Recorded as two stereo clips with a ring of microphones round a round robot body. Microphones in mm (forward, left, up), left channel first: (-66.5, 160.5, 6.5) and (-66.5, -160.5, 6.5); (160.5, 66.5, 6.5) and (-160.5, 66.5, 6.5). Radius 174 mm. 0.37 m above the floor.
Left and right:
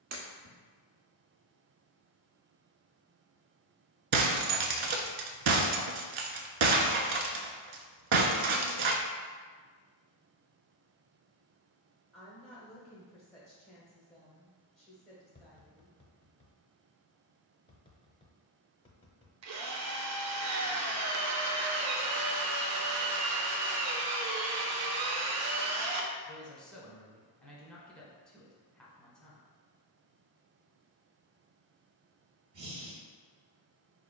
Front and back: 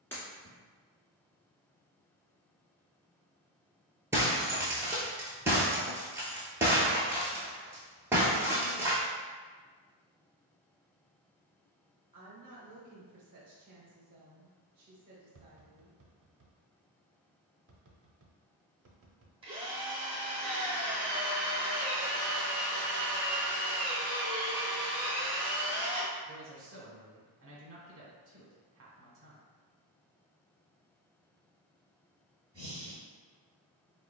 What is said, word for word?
I'm not looking for such chances, Ellen, she said decidedly. Days are so unruly, and I do not get up to it half my time.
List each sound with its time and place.
0.1 s breaking glass: 85° right, 1.2 m
4.1 s breaking glass: 100° right, 0.6 m
12.1 s a woman speaking: 175° left, 0.9 m
15.3 s tapping: 160° left, 0.6 m
19.4 s a drill: 110° right, 0.5 m
26.3 s a man speaking: 175° left, 1.0 m
32.5 s breathing: 105° right, 1.3 m